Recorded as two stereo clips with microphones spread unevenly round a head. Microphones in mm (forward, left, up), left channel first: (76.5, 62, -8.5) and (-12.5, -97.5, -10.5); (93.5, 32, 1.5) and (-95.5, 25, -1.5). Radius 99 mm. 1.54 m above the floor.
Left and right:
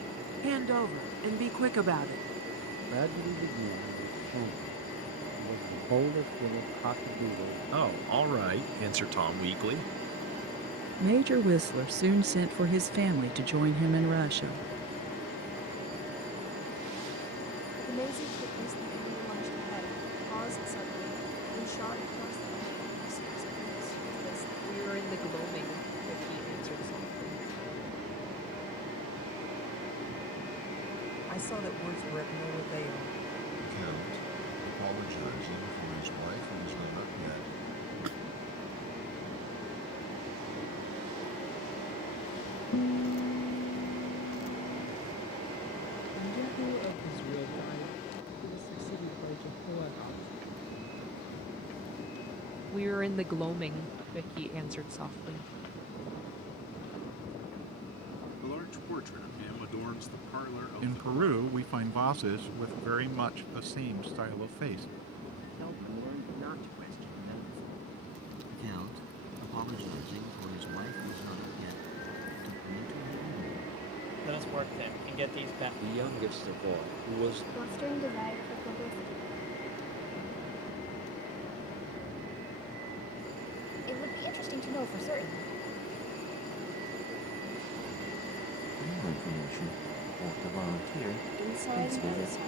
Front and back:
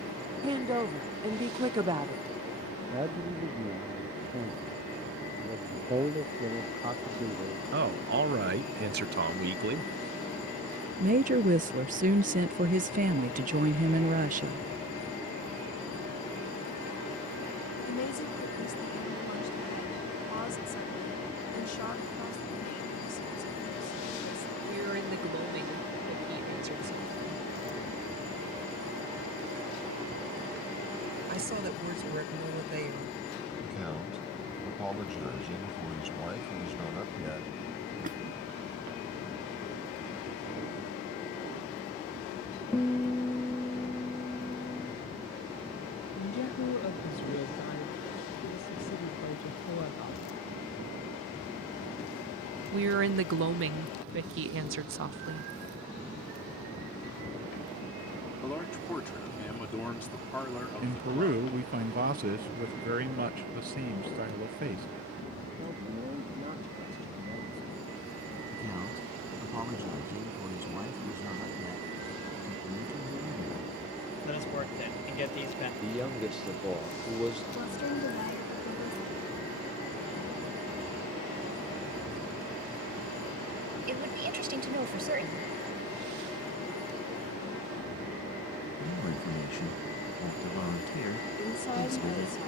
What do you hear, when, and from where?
0.4 s a woman speaking: 105° right
2.9 s a man speaking: 105° right
7.7 s a man speaking: 135° right
11.0 s a woman speaking: 135° right
17.8 s a woman speaking: 15° right
24.6 s a woman speaking: 145° left
31.3 s a woman speaking: 140° left
33.6 s a man speaking: 90° right
38.0 s a splash: 120° right
42.7 s a guitar: 80° left
46.2 s a woman speaking: 25° left
52.7 s a woman speaking: 155° left
58.4 s a man speaking: 85° left
60.8 s a man speaking: 125° right
65.6 s a man speaking: 115° right
68.5 s a man speaking: 100° right
74.2 s a man speaking: 55° right
75.8 s a man speaking: 90° right
77.5 s a woman speaking: 25° right
83.9 s a woman speaking: 135° left
88.8 s a man speaking: 15° right
91.4 s a woman speaking: 65° right